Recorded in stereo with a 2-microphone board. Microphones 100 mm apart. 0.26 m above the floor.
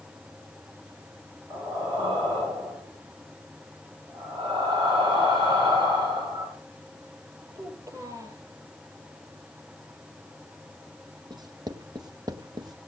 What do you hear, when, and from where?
1.5 s breathing: 50° right (ahead or behind), 8 m
7.5 s a child speaking: 35° right (ahead or behind), 7 m
11.3 s writing: 45° right (ahead or behind), 0.8 m